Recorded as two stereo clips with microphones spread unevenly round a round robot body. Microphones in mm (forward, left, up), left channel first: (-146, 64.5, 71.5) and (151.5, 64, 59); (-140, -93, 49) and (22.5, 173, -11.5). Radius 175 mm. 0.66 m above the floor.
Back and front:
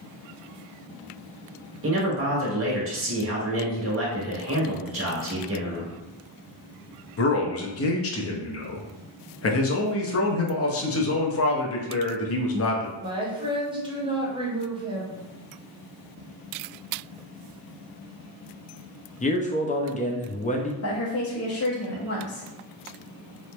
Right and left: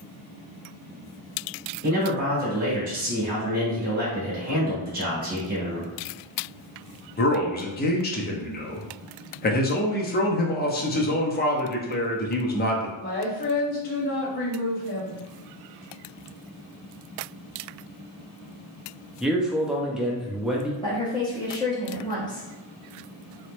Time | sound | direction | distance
1.8 | a man speaking | 20° left | 1.5 m
7.2 | a man speaking | 175° left | 0.7 m
13.0 | a woman speaking | 60° right | 0.8 m
19.2 | a man speaking | 125° left | 0.6 m
20.8 | a woman speaking | 155° left | 0.8 m